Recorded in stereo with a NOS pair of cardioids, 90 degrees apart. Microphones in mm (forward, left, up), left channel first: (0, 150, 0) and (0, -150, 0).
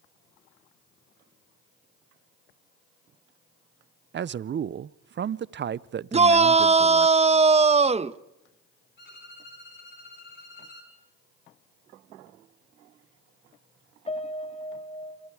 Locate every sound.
4.1 s a man speaking: 40° right, 0.6 m
6.1 s a shout: 25° right, 1.0 m
9.0 s a violin: 40° left, 10 m
14.1 s a piano: 20° left, 2 m